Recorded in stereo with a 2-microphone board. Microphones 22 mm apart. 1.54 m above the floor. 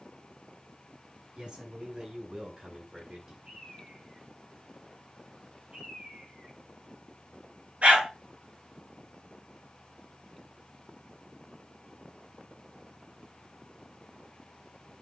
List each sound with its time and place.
1.4 s a man speaking: 50° right (ahead or behind), 6.5 m; by 3.4 s 45° right (ahead or behind), 4.5 m
3.5 s a bird: 75° right (ahead or behind), 5.5 m
7.8 s a dog barking: 75° right (ahead or behind), 8 m